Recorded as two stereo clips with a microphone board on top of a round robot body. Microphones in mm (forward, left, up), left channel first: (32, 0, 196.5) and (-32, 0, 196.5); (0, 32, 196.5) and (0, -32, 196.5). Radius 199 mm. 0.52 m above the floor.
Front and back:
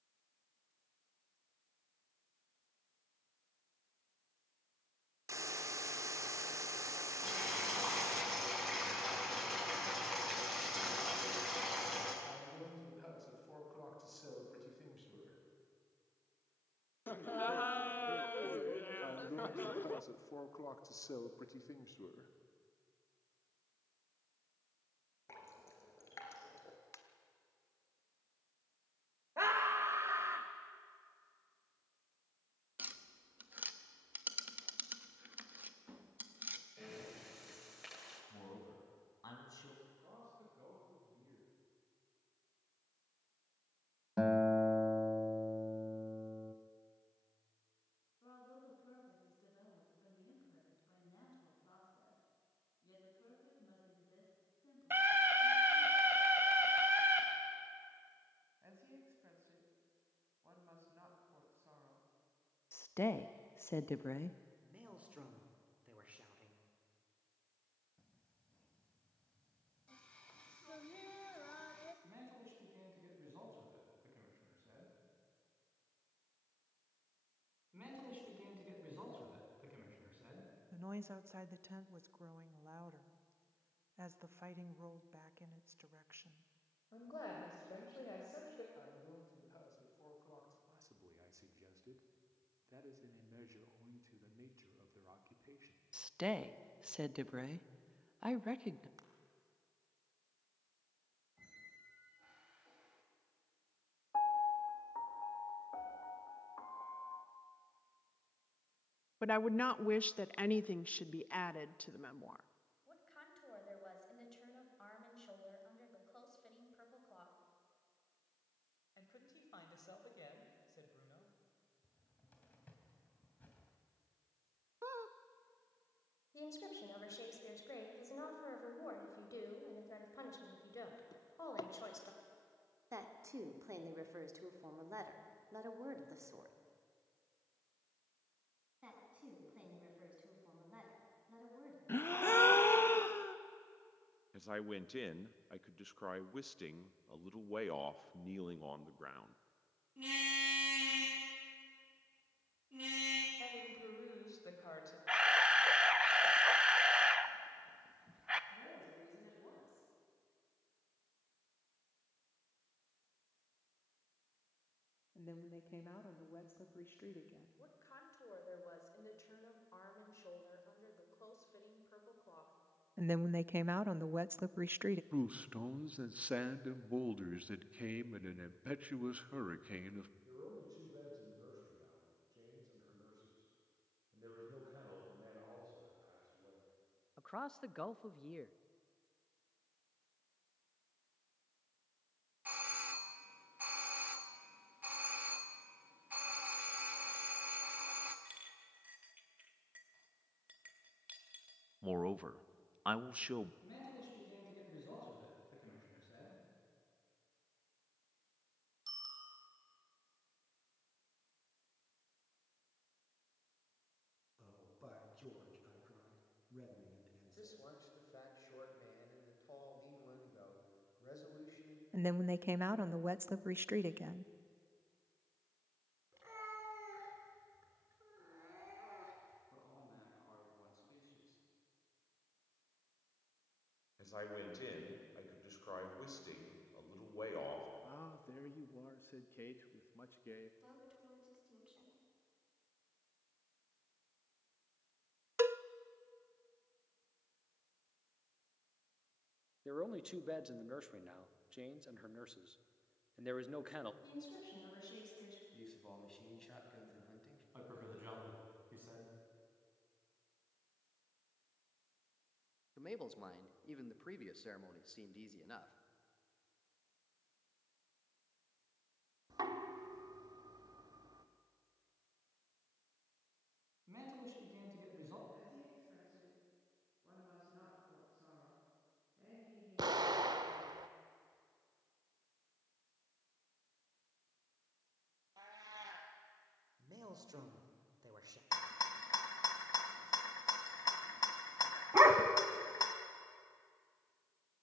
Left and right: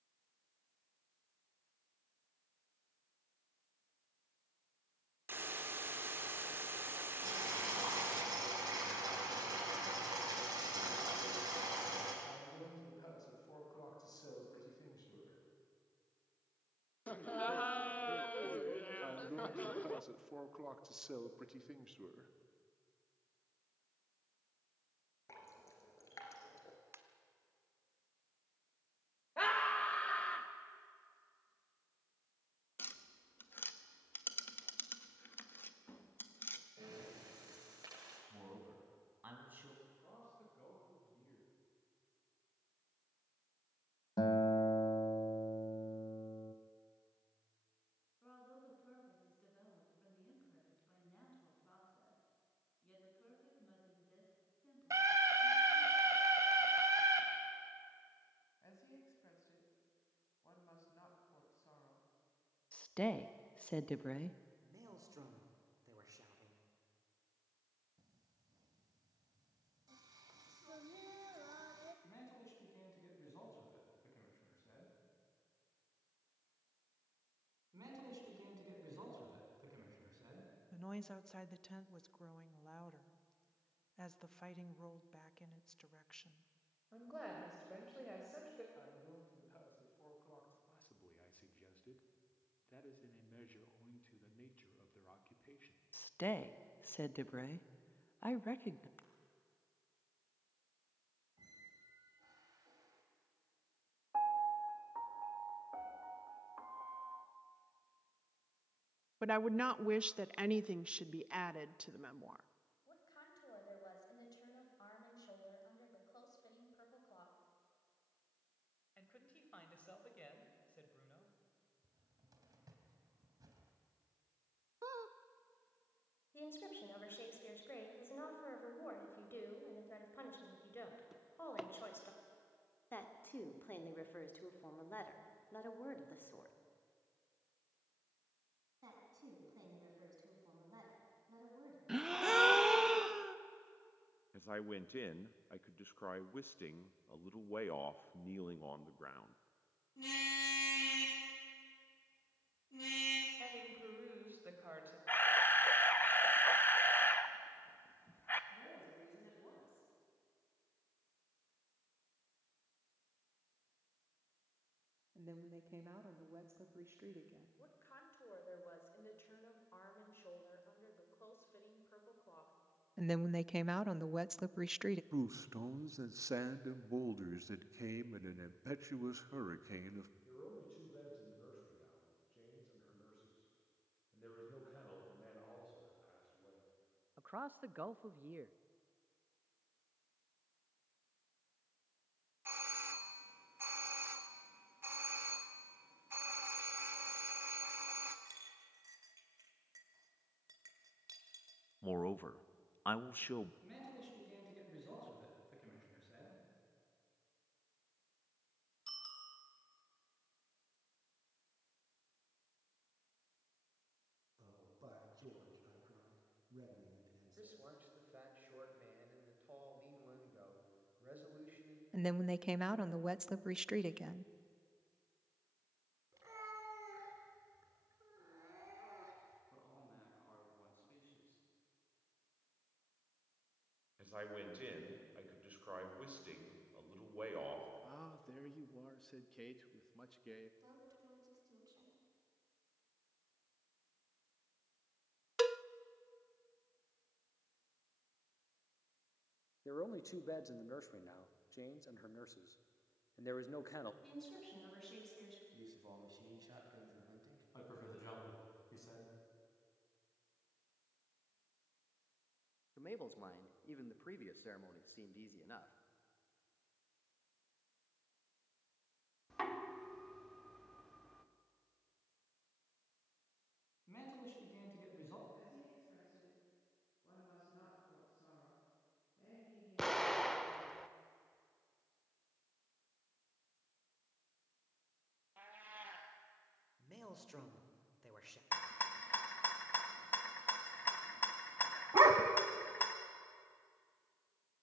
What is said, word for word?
Uh, don't keep cups at four o'clock to sell pretty things to her. Moreover, I'm sure. Cross the goat from here. For although the perfect is developed from the imperfect by a natural process, yet the perfect must exist simply. As he expressed it, one must not court sorrow. Stay, said Debray. Maelstrom, they were shouting. Mantlish began to get results with it, the commissioner said. Mantlish began to get results with it, the commissioner said. The noise outside the tent was growing louder as the fighting rolled back in its direction. I'm glad, Mister Benchley. I so should. I'm going to the house at four o'clock. Possibly, I suggested. That is in a measure owing to the nature of their occupation. Stay, said Debray. I recognize. But I would not wish that anything should be added to the memoir. What contour there was in the turn of arm and shoulder under the close-fitting purple cloth. And couldn't he find himself again? Said Bruno. The inscription over Shakespeare's grave is an offer of reward if you do, and a threat of punishment if you don't. All in choice. Do- that, too, plainly refers to a former letter, not a word of the sort. That, too, plainly refers to a former letter, not a word of the sort. As I went in, I could descry Wisting a little way off, kneeling on the ground. Having perused the cartoon. There was a reason at once. And then when they came out on the wet, slippery street again. What contour there was in the turn of arm and shoulder under the close-fitting purple cloth. And then when they came out on the wet, slippery street. Through stones and sand and boulders that came in an impetuous hurricane of... There are only two beds in the nursery now, Jane's and her nurse's. And there is no kennel, the man also had passed away. Across the gulf of years. Moreover, I will show... Mantlish began to get results with it, the commissioner said. Oh, by George, I cried, reddening intensely. Just watched the fat, short man and the tall, lean one go, resolution and... And then when they came out on the wet, slippery street again. For all men are of one species. As I went in, I could descry Wisting a little way off. Ah, there you are, said Kate, with much gay. Work towards distinction. There are only two beds in the nursery now, Jane's and her nurse's. And there is no kennel. The inscription over Shakespeare's... Use of all machine shotguns in hunting? I prefer the jump, he said. To Mabel's mind, even the previous ceremonies seemed easy enough. Mantlish began to get results. As he expressed it, one must not court sorrow. And he... Maelstrom, they were shouting.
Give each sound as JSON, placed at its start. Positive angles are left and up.
{"t": 5.3, "sound": "a hiss", "azimuth_deg": -145, "distance_m": 1.7}
{"t": 7.2, "sound": "boiling", "azimuth_deg": -85, "distance_m": 7.0}
{"t": 12.2, "sound": "a man speaking", "azimuth_deg": 90, "distance_m": 6.0}
{"t": 17.1, "sound": "laughter", "azimuth_deg": 35, "distance_m": 0.7}
{"t": 19.0, "sound": "a man speaking", "azimuth_deg": -10, "distance_m": 1.8}
{"t": 25.3, "sound": "dripping", "azimuth_deg": 45, "distance_m": 2.5}
{"t": 26.9, "sound": "a ringtone", "azimuth_deg": -40, "distance_m": 1.5}
{"t": 29.4, "sound": "a scream", "azimuth_deg": 155, "distance_m": 1.3}
{"t": 32.8, "sound": "tapping", "azimuth_deg": 130, "distance_m": 1.5}
{"t": 36.8, "sound": "breathing", "azimuth_deg": -95, "distance_m": 8.5}
{"t": 38.3, "sound": "a man speaking", "azimuth_deg": -25, "distance_m": 4.5}
{"t": 39.8, "sound": "a man speaking", "azimuth_deg": 140, "distance_m": 9.5}
{"t": 44.2, "sound": "a guitar", "azimuth_deg": 100, "distance_m": 1.1}
{"t": 48.2, "sound": "a woman speaking", "azimuth_deg": 15, "distance_m": 8.0}
{"t": 54.9, "sound": "a scream", "azimuth_deg": -125, "distance_m": 4.0}
{"t": 58.6, "sound": "a woman speaking", "azimuth_deg": 130, "distance_m": 4.5}
{"t": 62.7, "sound": "a woman speaking", "azimuth_deg": 25, "distance_m": 0.8}
{"t": 64.6, "sound": "a man speaking", "azimuth_deg": -110, "distance_m": 2.5}
{"t": 68.0, "sound": "singing", "azimuth_deg": -75, "distance_m": 0.5}
{"t": 72.0, "sound": "a man speaking", "azimuth_deg": 130, "distance_m": 6.5}
{"t": 77.7, "sound": "a man speaking", "azimuth_deg": -115, "distance_m": 6.5}
{"t": 80.7, "sound": "a woman speaking", "azimuth_deg": 165, "distance_m": 1.3}
{"t": 86.9, "sound": "a woman speaking", "azimuth_deg": 0, "distance_m": 3.5}
{"t": 88.8, "sound": "a man speaking", "azimuth_deg": 30, "distance_m": 4.0}
{"t": 90.7, "sound": "a man speaking", "azimuth_deg": 155, "distance_m": 2.5}
{"t": 95.9, "sound": "a woman speaking", "azimuth_deg": 115, "distance_m": 1.0}
{"t": 99.0, "sound": "crushing", "azimuth_deg": 150, "distance_m": 1.0}
{"t": 101.4, "sound": "a squeak", "azimuth_deg": -105, "distance_m": 2.5}
{"t": 104.1, "sound": "a piano", "azimuth_deg": -35, "distance_m": 1.6}
{"t": 109.2, "sound": "a woman speaking", "azimuth_deg": -40, "distance_m": 0.7}
{"t": 112.9, "sound": "a woman speaking", "azimuth_deg": 80, "distance_m": 4.0}
{"t": 119.0, "sound": "a man speaking", "azimuth_deg": 20, "distance_m": 3.0}
{"t": 121.8, "sound": "a cupboard door", "azimuth_deg": -65, "distance_m": 3.0}
{"t": 124.8, "sound": "a squeak", "azimuth_deg": -130, "distance_m": 0.5}
{"t": 126.3, "sound": "a woman speaking", "azimuth_deg": 35, "distance_m": 3.5}
{"t": 131.1, "sound": "a drawer", "azimuth_deg": -5, "distance_m": 1.1}
{"t": 132.9, "sound": "a woman speaking", "azimuth_deg": 145, "distance_m": 2.5}
{"t": 138.8, "sound": "a woman speaking", "azimuth_deg": -110, "distance_m": 6.0}
{"t": 141.9, "sound": "a gasp", "azimuth_deg": -15, "distance_m": 1.2}
{"t": 144.3, "sound": "a man speaking", "azimuth_deg": 90, "distance_m": 0.7}
{"t": 150.0, "sound": "a car horn", "azimuth_deg": 115, "distance_m": 9.0}
{"t": 153.4, "sound": "a woman speaking", "azimuth_deg": -30, "distance_m": 3.5}
{"t": 155.1, "sound": "a camera shutter", "azimuth_deg": 115, "distance_m": 1.4}
{"t": 158.5, "sound": "a woman speaking", "azimuth_deg": 40, "distance_m": 5.5}
{"t": 165.2, "sound": "a woman speaking", "azimuth_deg": -50, "distance_m": 1.5}
{"t": 167.6, "sound": "a woman speaking", "azimuth_deg": 40, "distance_m": 3.5}
{"t": 173.0, "sound": "a woman speaking", "azimuth_deg": -170, "distance_m": 0.7}
{"t": 175.1, "sound": "a man speaking", "azimuth_deg": -115, "distance_m": 1.0}
{"t": 180.2, "sound": "a man speaking", "azimuth_deg": 155, "distance_m": 5.0}
{"t": 187.2, "sound": "a man speaking", "azimuth_deg": -70, "distance_m": 0.7}
{"t": 192.4, "sound": "a doorbell", "azimuth_deg": -125, "distance_m": 2.0}
{"t": 198.2, "sound": "a clink", "azimuth_deg": -115, "distance_m": 1.9}
{"t": 201.8, "sound": "a man speaking", "azimuth_deg": 125, "distance_m": 0.8}
{"t": 203.6, "sound": "a man speaking", "azimuth_deg": 0, "distance_m": 9.5}
{"t": 208.9, "sound": "a bicycle bell", "azimuth_deg": 165, "distance_m": 2.5}
{"t": 214.4, "sound": "a man speaking", "azimuth_deg": -90, "distance_m": 6.5}
{"t": 217.4, "sound": "a man speaking", "azimuth_deg": -30, "distance_m": 4.5}
{"t": 221.9, "sound": "a woman speaking", "azimuth_deg": -165, "distance_m": 0.9}
{"t": 226.1, "sound": "a cat meowing", "azimuth_deg": -130, "distance_m": 5.5}
{"t": 229.5, "sound": "a man speaking", "azimuth_deg": 30, "distance_m": 7.0}
{"t": 234.0, "sound": "a man speaking", "azimuth_deg": -25, "distance_m": 3.5}
{"t": 237.8, "sound": "a man speaking", "azimuth_deg": 10, "distance_m": 1.5}
{"t": 240.6, "sound": "a woman speaking", "azimuth_deg": -105, "distance_m": 7.0}
{"t": 245.4, "sound": "a cowbell", "azimuth_deg": -175, "distance_m": 0.7}
{"t": 249.7, "sound": "a man speaking", "azimuth_deg": 105, "distance_m": 1.2}
{"t": 254.0, "sound": "a woman speaking", "azimuth_deg": 5, "distance_m": 9.0}
{"t": 255.5, "sound": "a man speaking", "azimuth_deg": -80, "distance_m": 4.5}
{"t": 257.5, "sound": "a man speaking", "azimuth_deg": 120, "distance_m": 6.0}
{"t": 262.8, "sound": "a man speaking", "azimuth_deg": 70, "distance_m": 1.4}
{"t": 269.3, "sound": "knocking", "azimuth_deg": 170, "distance_m": 1.2}
{"t": 273.9, "sound": "a man speaking", "azimuth_deg": 140, "distance_m": 5.5}
{"t": 275.3, "sound": "a woman speaking", "azimuth_deg": 105, "distance_m": 8.5}
{"t": 279.8, "sound": "an explosion", "azimuth_deg": 175, "distance_m": 0.7}
{"t": 285.4, "sound": "a cat meowing", "azimuth_deg": -155, "distance_m": 1.8}
{"t": 286.8, "sound": "a man speaking", "azimuth_deg": 175, "distance_m": 2.5}
{"t": 288.5, "sound": "a rattle", "azimuth_deg": 30, "distance_m": 1.5}
{"t": 291.9, "sound": "a dog barking", "azimuth_deg": -125, "distance_m": 1.2}